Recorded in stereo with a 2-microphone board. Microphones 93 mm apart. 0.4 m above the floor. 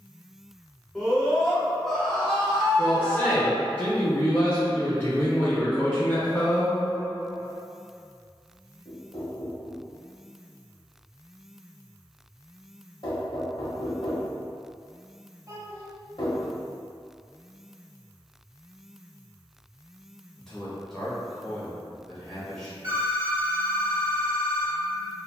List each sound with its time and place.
0.9 s a scream: centre (ahead or behind), 1.4 m
2.8 s a man speaking: 20° left (ahead or behind), 0.8 m
8.8 s knocking: 60° left (ahead or behind), 1.1 m
15.5 s a child speaking: 30° right (ahead or behind), 1.4 m
20.4 s a man speaking: 5° left (ahead or behind), 1.6 m
22.8 s a phone ringing: 35° right (ahead or behind), 1.7 m